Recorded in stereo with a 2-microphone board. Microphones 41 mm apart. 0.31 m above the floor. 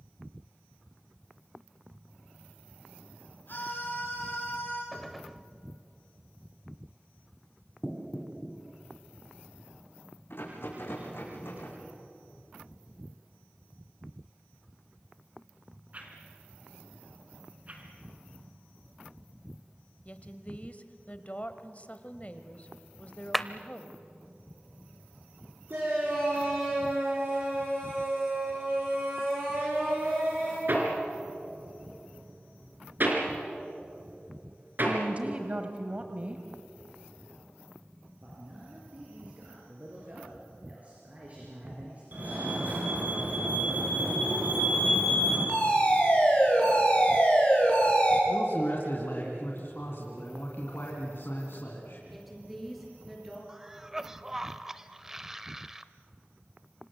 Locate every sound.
3.5 s a scream: 50° left (ahead or behind), 3.5 m
4.9 s a gunshot: 5° left (ahead or behind), 0.9 m
7.8 s knocking: 20° left (ahead or behind), 2.5 m
10.3 s a rattle: 60° left (ahead or behind), 6.5 m
15.9 s a whoosh: 35° right (ahead or behind), 3.5 m
20.1 s a woman speaking: 35° left (ahead or behind), 1.5 m
23.3 s a clap: 5° left (ahead or behind), 0.8 m
25.7 s a shout: 50° right (ahead or behind), 5.5 m
30.7 s hammering: 55° right (ahead or behind), 4 m
34.9 s a woman speaking: 30° right (ahead or behind), 1.4 m
38.2 s a man speaking: 35° right (ahead or behind), 5 m
42.1 s a fire alarm: 50° right (ahead or behind), 8 m
45.5 s a fire alarm: 20° left (ahead or behind), 7 m
48.3 s a man speaking: 60° left (ahead or behind), 3.5 m
52.1 s a woman speaking: 5° left (ahead or behind), 6 m
53.5 s a cough: 10° right (ahead or behind), 0.9 m